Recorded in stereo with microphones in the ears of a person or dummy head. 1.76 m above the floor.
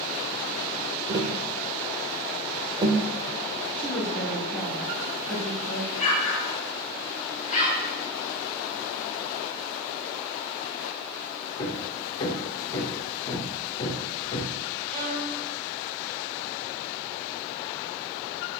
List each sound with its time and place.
1.1 s tapping: 30° right (ahead or behind), 1.4 m
3.8 s a woman speaking: 5° left (ahead or behind), 4 m
6.0 s an explosion: 40° left (ahead or behind), 4 m
11.6 s hammering: 30° left (ahead or behind), 2.5 m
14.9 s a violin: 65° right (ahead or behind), 5 m